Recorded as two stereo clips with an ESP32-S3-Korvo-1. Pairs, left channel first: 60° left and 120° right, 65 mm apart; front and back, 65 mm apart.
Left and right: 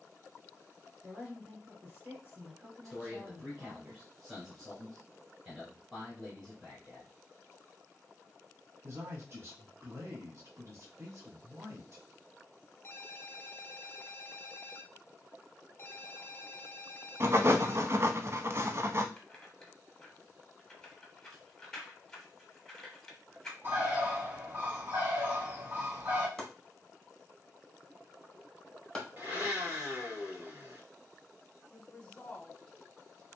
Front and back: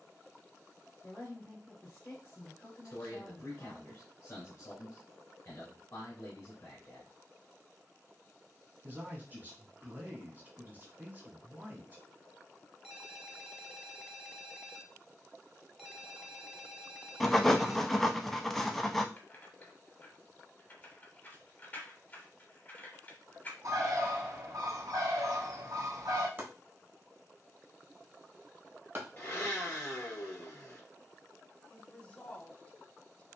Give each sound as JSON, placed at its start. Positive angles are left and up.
{"t": 1.0, "sound": "a woman speaking", "azimuth_deg": -55, "distance_m": 3.0}
{"t": 2.8, "sound": "a man speaking", "azimuth_deg": -35, "distance_m": 1.9}
{"t": 8.8, "sound": "a man speaking", "azimuth_deg": -130, "distance_m": 1.9}
{"t": 12.8, "sound": "a ringtone", "azimuth_deg": 100, "distance_m": 0.9}
{"t": 17.2, "sound": "writing", "azimuth_deg": -85, "distance_m": 0.6}
{"t": 19.2, "sound": "keys jangling", "azimuth_deg": -10, "distance_m": 1.0}
{"t": 23.6, "sound": "a bird", "azimuth_deg": -170, "distance_m": 2.0}
{"t": 26.4, "sound": "chopping", "azimuth_deg": 135, "distance_m": 1.5}
{"t": 29.2, "sound": "a blender", "azimuth_deg": -55, "distance_m": 3.0}
{"t": 31.7, "sound": "a woman speaking", "azimuth_deg": 25, "distance_m": 0.9}